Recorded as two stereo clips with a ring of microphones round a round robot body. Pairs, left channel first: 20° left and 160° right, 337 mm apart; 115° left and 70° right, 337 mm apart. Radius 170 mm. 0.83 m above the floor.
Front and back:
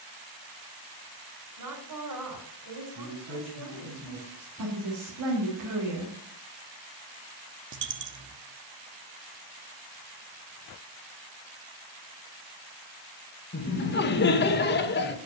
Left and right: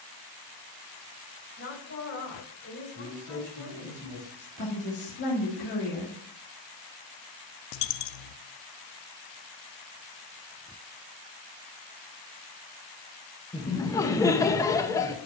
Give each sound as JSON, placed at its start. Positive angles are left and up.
{"t": 1.6, "sound": "a woman speaking", "azimuth_deg": 165, "distance_m": 4.0}
{"t": 3.0, "sound": "a man speaking", "azimuth_deg": 155, "distance_m": 5.0}
{"t": 4.6, "sound": "a woman speaking", "azimuth_deg": 170, "distance_m": 2.0}
{"t": 7.7, "sound": "a dropped coin", "azimuth_deg": 145, "distance_m": 0.5}
{"t": 13.5, "sound": "laughter", "azimuth_deg": 40, "distance_m": 0.8}